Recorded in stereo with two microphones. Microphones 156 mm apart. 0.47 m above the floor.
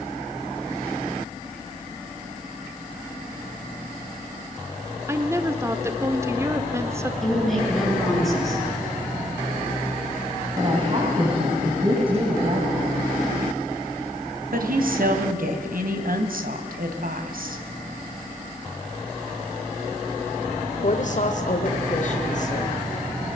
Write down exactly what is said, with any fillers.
I never thought that going to Europe meant such. I will make no promises, but I have given up a good deal of that. But he seldom gave any unsought advice. Pour the sauce over the fish, he said.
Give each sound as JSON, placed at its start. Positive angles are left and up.
{"t": 5.1, "sound": "a woman speaking", "side_deg": -20, "distance_m": 1.3}
{"t": 7.2, "sound": "a woman speaking", "side_deg": 0, "distance_m": 8.0}
{"t": 10.6, "sound": "a woman speaking", "side_deg": -35, "distance_m": 4.0}
{"t": 14.5, "sound": "a woman speaking", "side_deg": -65, "distance_m": 2.5}
{"t": 20.8, "sound": "a woman speaking", "side_deg": 50, "distance_m": 1.3}